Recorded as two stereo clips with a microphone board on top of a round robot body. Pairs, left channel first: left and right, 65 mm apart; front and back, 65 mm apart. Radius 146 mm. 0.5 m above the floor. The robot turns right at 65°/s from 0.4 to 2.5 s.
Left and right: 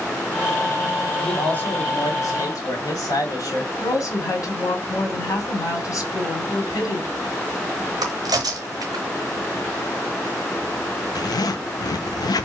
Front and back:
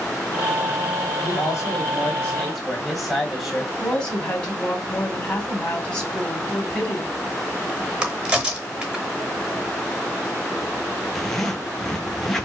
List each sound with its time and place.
1.2 s a man speaking: 5° left, 1.7 m; by 3.7 s 90° left, 1.7 m
3.8 s a woman speaking: 70° left, 2 m
8.0 s a crack: 105° right, 0.8 m
11.2 s a zipper: 85° left, 0.5 m